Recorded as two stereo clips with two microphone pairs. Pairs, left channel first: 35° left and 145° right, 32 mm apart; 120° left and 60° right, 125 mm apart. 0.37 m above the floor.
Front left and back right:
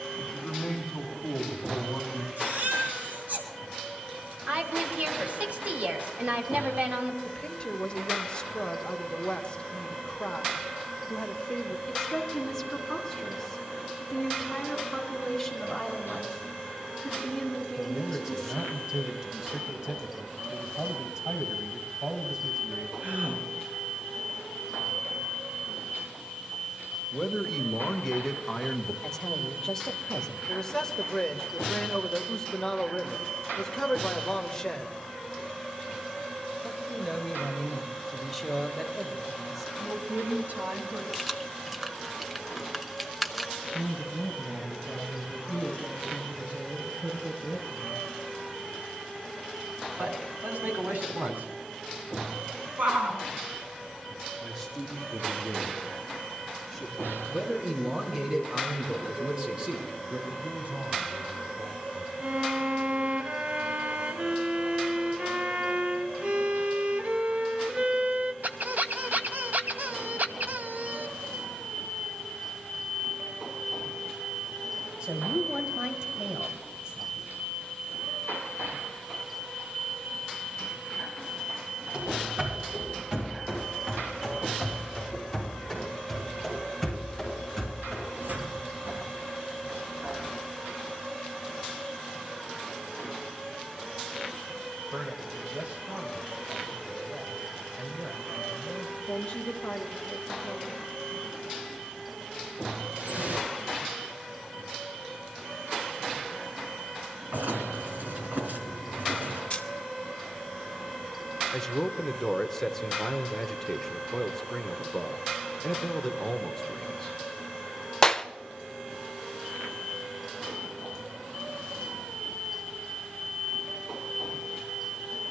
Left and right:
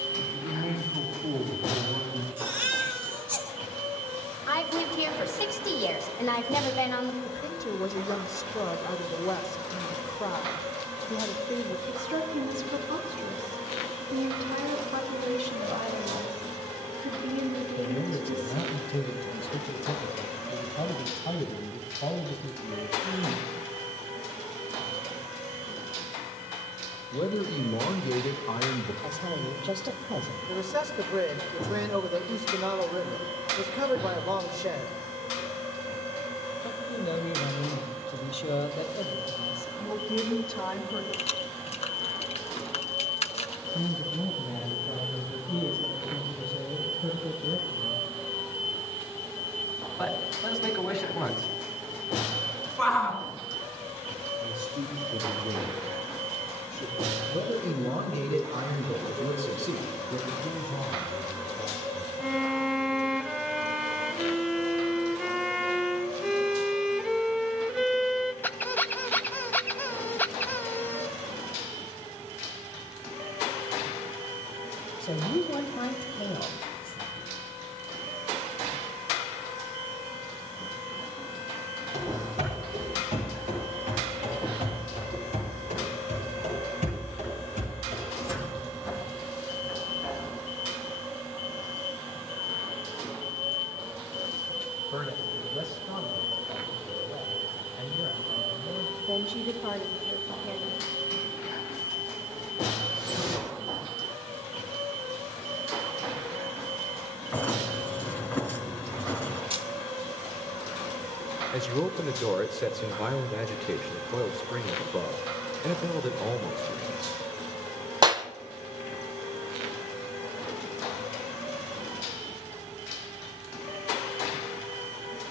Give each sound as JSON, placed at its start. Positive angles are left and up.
{"t": 0.2, "sound": "a man speaking", "azimuth_deg": -45, "distance_m": 2.5}
{"t": 2.4, "sound": "a baby crying", "azimuth_deg": -135, "distance_m": 3.0}
{"t": 4.5, "sound": "a woman speaking", "azimuth_deg": 180, "distance_m": 1.8}
{"t": 7.2, "sound": "a woman speaking", "azimuth_deg": 70, "distance_m": 1.1}
{"t": 11.9, "sound": "a woman speaking", "azimuth_deg": -50, "distance_m": 4.0}
{"t": 17.8, "sound": "a man speaking", "azimuth_deg": 155, "distance_m": 1.8}
{"t": 23.0, "sound": "a gasp", "azimuth_deg": -115, "distance_m": 3.5}
{"t": 27.1, "sound": "a man speaking", "azimuth_deg": 105, "distance_m": 1.1}
{"t": 29.0, "sound": "a woman speaking", "azimuth_deg": -30, "distance_m": 1.8}
{"t": 30.5, "sound": "a man speaking", "azimuth_deg": -20, "distance_m": 1.3}
{"t": 36.6, "sound": "a man speaking", "azimuth_deg": 120, "distance_m": 1.2}
{"t": 39.8, "sound": "a woman speaking", "azimuth_deg": -155, "distance_m": 2.0}
{"t": 41.1, "sound": "keys jangling", "azimuth_deg": 120, "distance_m": 0.8}
{"t": 43.7, "sound": "a man speaking", "azimuth_deg": -100, "distance_m": 7.0}
{"t": 50.0, "sound": "a man speaking", "azimuth_deg": -150, "distance_m": 3.5}
{"t": 52.8, "sound": "a shout", "azimuth_deg": -150, "distance_m": 4.5}
{"t": 54.4, "sound": "a man speaking", "azimuth_deg": -65, "distance_m": 5.5}
{"t": 57.3, "sound": "a man speaking", "azimuth_deg": -85, "distance_m": 4.5}
{"t": 60.3, "sound": "a man speaking", "azimuth_deg": -165, "distance_m": 2.5}
{"t": 62.2, "sound": "a violin", "azimuth_deg": -150, "distance_m": 0.6}
{"t": 68.4, "sound": "a squeak", "azimuth_deg": -170, "distance_m": 0.8}
{"t": 75.0, "sound": "a woman speaking", "azimuth_deg": 170, "distance_m": 1.9}
{"t": 81.9, "sound": "running footsteps", "azimuth_deg": -90, "distance_m": 6.5}
{"t": 88.0, "sound": "a cupboard door", "azimuth_deg": -130, "distance_m": 5.5}
{"t": 94.9, "sound": "a man speaking", "azimuth_deg": -115, "distance_m": 2.5}
{"t": 99.0, "sound": "a woman speaking", "azimuth_deg": 10, "distance_m": 1.2}
{"t": 102.9, "sound": "dripping", "azimuth_deg": -115, "distance_m": 3.5}
{"t": 107.3, "sound": "writing", "azimuth_deg": -160, "distance_m": 3.5}
{"t": 109.5, "sound": "a camera shutter", "azimuth_deg": -15, "distance_m": 1.3}
{"t": 111.5, "sound": "a man speaking", "azimuth_deg": 35, "distance_m": 0.8}
{"t": 118.0, "sound": "a clap", "azimuth_deg": -25, "distance_m": 0.8}